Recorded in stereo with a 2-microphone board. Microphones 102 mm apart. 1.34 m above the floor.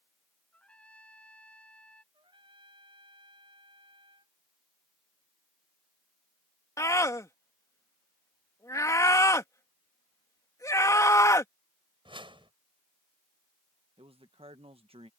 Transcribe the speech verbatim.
Ah! Ah! Ah! It was the Cardinals' dream.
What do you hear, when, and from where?
0.5 s a trumpet: 10° left (ahead or behind)
2.1 s a trumpet: 55° right (ahead or behind)
6.8 s a scream: 30° left (ahead or behind)
12.1 s a whoosh: 60° right (ahead or behind)
14.0 s a man speaking: 70° right (ahead or behind)